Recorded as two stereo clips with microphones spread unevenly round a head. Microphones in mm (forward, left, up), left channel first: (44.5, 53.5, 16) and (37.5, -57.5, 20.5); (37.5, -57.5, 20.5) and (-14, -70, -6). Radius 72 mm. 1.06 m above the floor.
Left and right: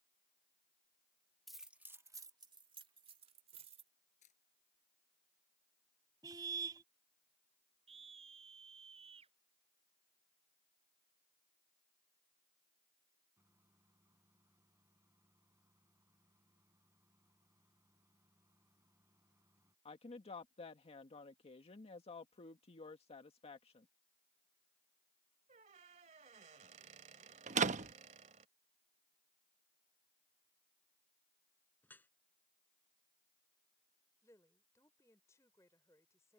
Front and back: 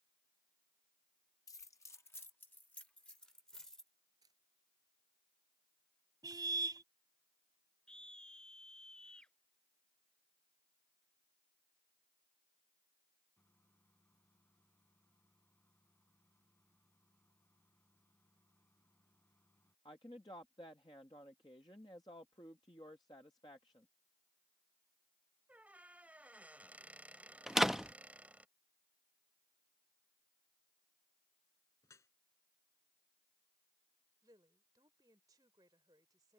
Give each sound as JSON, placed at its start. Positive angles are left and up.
{"t": 1.5, "sound": "keys jangling", "azimuth_deg": 0}
{"t": 4.2, "sound": "a camera shutter", "azimuth_deg": 130}
{"t": 6.2, "sound": "a car horn", "azimuth_deg": -160}
{"t": 7.9, "sound": "a scream", "azimuth_deg": -60}
{"t": 13.4, "sound": "a microwave", "azimuth_deg": -30}
{"t": 19.9, "sound": "a woman speaking", "azimuth_deg": 55}
{"t": 25.5, "sound": "a squeak", "azimuth_deg": -90}
{"t": 27.5, "sound": "a door slam", "azimuth_deg": -80}
{"t": 31.8, "sound": "dripping", "azimuth_deg": 15}
{"t": 34.2, "sound": "a woman speaking", "azimuth_deg": 160}